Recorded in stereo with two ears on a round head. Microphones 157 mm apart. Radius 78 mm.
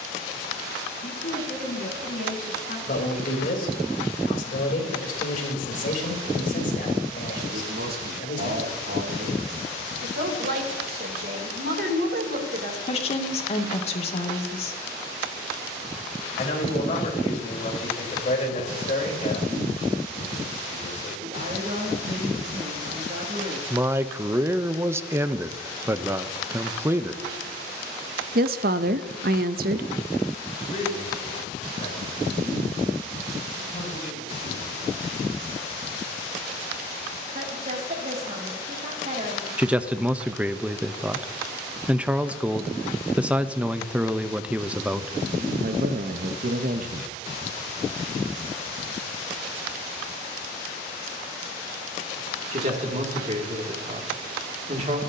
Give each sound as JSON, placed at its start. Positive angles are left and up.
{"t": 1.0, "sound": "a woman speaking", "side_deg": 65, "distance_m": 6.5}
{"t": 2.9, "sound": "a man speaking", "side_deg": 50, "distance_m": 3.5}
{"t": 7.5, "sound": "a man speaking", "side_deg": -65, "distance_m": 2.5}
{"t": 10.0, "sound": "a woman speaking", "side_deg": -60, "distance_m": 3.0}
{"t": 12.9, "sound": "a woman speaking", "side_deg": 40, "distance_m": 2.0}
{"t": 16.4, "sound": "a man speaking", "side_deg": 45, "distance_m": 4.0}
{"t": 21.2, "sound": "a woman speaking", "side_deg": -50, "distance_m": 2.0}
{"t": 23.7, "sound": "a man speaking", "side_deg": -15, "distance_m": 0.6}
{"t": 28.4, "sound": "a woman speaking", "side_deg": -60, "distance_m": 0.6}
{"t": 30.7, "sound": "a man speaking", "side_deg": 40, "distance_m": 6.0}
{"t": 37.3, "sound": "a woman speaking", "side_deg": -45, "distance_m": 5.5}
{"t": 39.6, "sound": "a man speaking", "side_deg": -10, "distance_m": 0.6}
{"t": 45.6, "sound": "a man speaking", "side_deg": -55, "distance_m": 0.8}
{"t": 52.5, "sound": "a man speaking", "side_deg": -40, "distance_m": 2.5}